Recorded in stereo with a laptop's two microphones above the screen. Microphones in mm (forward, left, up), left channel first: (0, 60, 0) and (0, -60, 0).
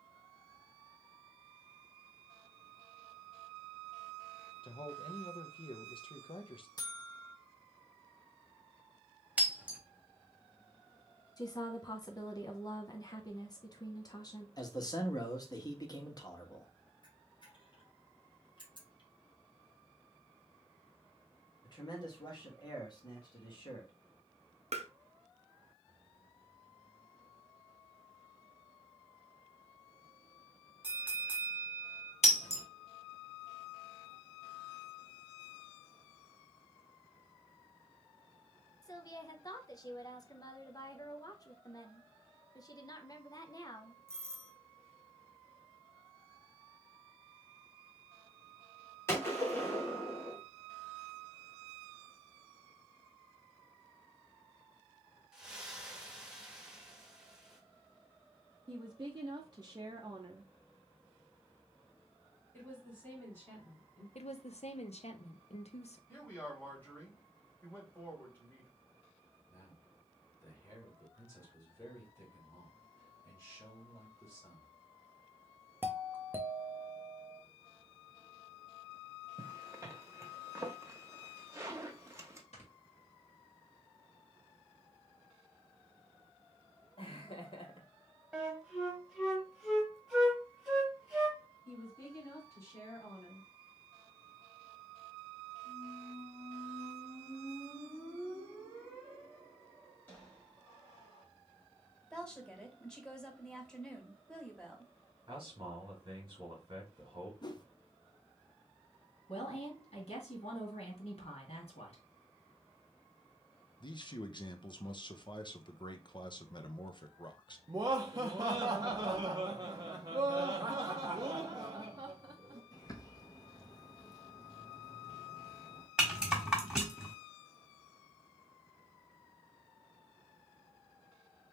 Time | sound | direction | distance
4.6 | a man speaking | 50° left (ahead or behind) | 0.7 m
6.8 | a buzzer | 35° left (ahead or behind) | 0.8 m
9.4 | breaking glass | 15° right (ahead or behind) | 0.6 m
11.4 | a woman speaking | 35° left (ahead or behind) | 0.5 m
14.6 | a man speaking | 35° left (ahead or behind) | 1.1 m
17.0 | a camera shutter | 45° left (ahead or behind) | 1.2 m
21.6 | a man speaking | 40° left (ahead or behind) | 1.3 m
24.7 | tapping | 70° right (ahead or behind) | 0.5 m
30.8 | a bell | 15° right (ahead or behind) | 0.7 m
32.2 | breaking glass | 85° left | 0.9 m
38.8 | a woman speaking | 35° left (ahead or behind) | 0.6 m
44.1 | a doorbell | 25° right (ahead or behind) | 0.7 m
49.1 | a gunshot | 25° left (ahead or behind) | 1.0 m
55.3 | a splash | 5° right (ahead or behind) | 1.1 m
58.7 | a woman speaking | 35° right (ahead or behind) | 0.6 m
62.5 | a woman speaking | 20° left (ahead or behind) | 2 m
64.2 | a woman speaking | 75° left (ahead or behind) | 0.6 m
66.1 | a man speaking | 15° left (ahead or behind) | 1.8 m
69.5 | a man speaking | 20° left (ahead or behind) | 2.0 m
75.8 | a doorbell | 15° right (ahead or behind) | 0.6 m
79.4 | a zipper | 25° right (ahead or behind) | 0.9 m
82.5 | snoring | 80° left | 1.8 m
87.0 | laughter | 55° left (ahead or behind) | 1.5 m
88.3 | a flute | 5° right (ahead or behind) | 1.4 m
91.7 | a woman speaking | 25° left (ahead or behind) | 2 m
95.7 | a squeak | 15° left (ahead or behind) | 1.5 m
102.1 | a woman speaking | 5° left (ahead or behind) | 1.5 m
105.3 | a man speaking | 45° right (ahead or behind) | 1.6 m
107.4 | a whoosh | 40° left (ahead or behind) | 0.5 m
109.3 | a woman speaking | 70° left (ahead or behind) | 2 m
113.8 | a man speaking | 45° left (ahead or behind) | 0.6 m
117.7 | laughter | 35° right (ahead or behind) | 0.5 m
122.7 | a bird | 35° left (ahead or behind) | 0.7 m
126.0 | a rattle | 5° right (ahead or behind) | 1.3 m